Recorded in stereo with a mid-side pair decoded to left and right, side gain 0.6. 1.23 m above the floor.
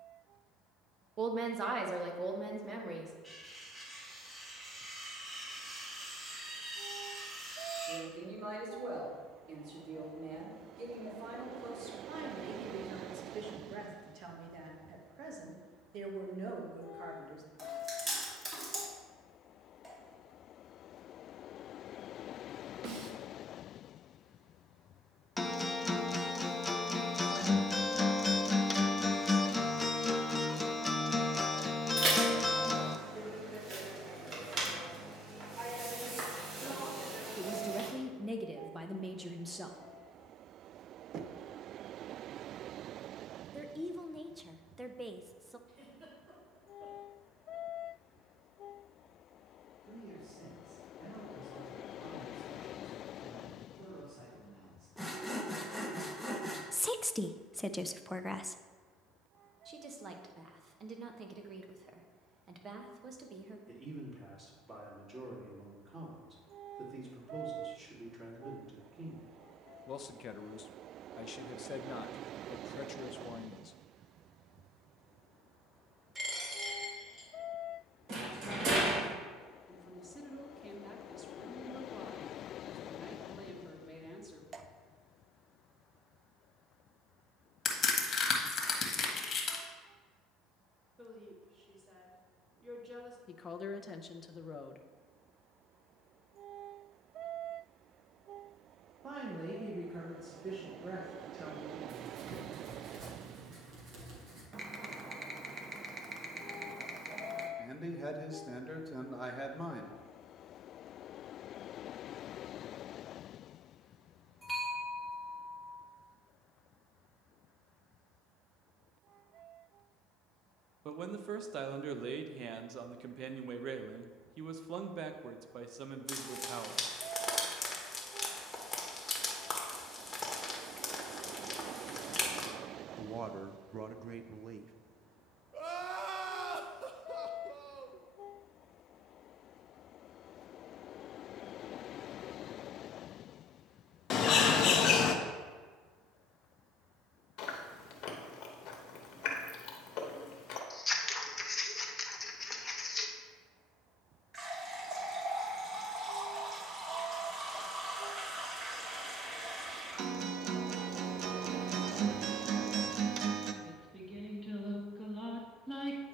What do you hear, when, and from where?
1.2 s a woman speaking: 50° right, 1.0 m; by 3.1 s 20° right, 2 m
3.2 s cutlery clinking: 10° right, 2.5 m
7.9 s a woman speaking: 65° right, 2.5 m
12.1 s a woman speaking: 65° right, 1.5 m
17.6 s chewing: 25° right, 2.5 m
19.8 s dripping: 10° right, 2.5 m
22.8 s a snare drum: 60° right, 0.8 m
25.4 s a guitar: 10° left, 0.6 m
32.0 s dishes clattering: 45° right, 2.5 m
37.4 s a woman speaking: 5° right, 1.0 m
41.1 s knocking: 50° right, 0.6 m
43.5 s a woman speaking: 10° right, 0.7 m
45.7 s a giggle: 45° right, 2.5 m
49.8 s a man speaking: 55° right, 3 m
55.0 s sawing: straight ahead, 1.0 m
56.7 s a woman speaking: 5° left, 0.5 m
59.6 s a woman speaking: 40° right, 1.1 m
63.7 s a man speaking: 30° right, 3 m
69.9 s a man speaking: 45° left, 0.5 m
76.2 s a dropped coin: 20° right, 1.9 m
78.1 s a rattle: 60° right, 3 m
79.7 s a woman speaking: 5° right, 1.6 m
84.5 s dripping: 35° right, 0.6 m
87.7 s a crack: 35° left, 1.3 m
91.0 s a woman speaking: 25° right, 2.5 m
93.3 s a woman speaking: 30° left, 0.6 m
99.0 s a woman speaking: 35° right, 1.3 m
101.9 s writing: 65° right, 2 m
104.5 s typing on a keyboard: 30° right, 0.9 m
107.6 s a man speaking: 10° right, 1.1 m
114.4 s a bell: 15° right, 1.8 m
120.8 s a man speaking: 55° right, 0.7 m
126.1 s frying: 15° left, 1.4 m
133.0 s a man speaking: 40° right, 0.6 m
135.5 s crying: 45° right, 0.7 m
144.1 s a bird: 50° left, 0.7 m
147.4 s chewing: 65° left, 1.1 m
150.7 s scissors: 20° left, 0.9 m
154.3 s a running tap: 35° right, 2 m
160.0 s a guitar: 55° right, 0.6 m
163.6 s singing: 5° right, 1.4 m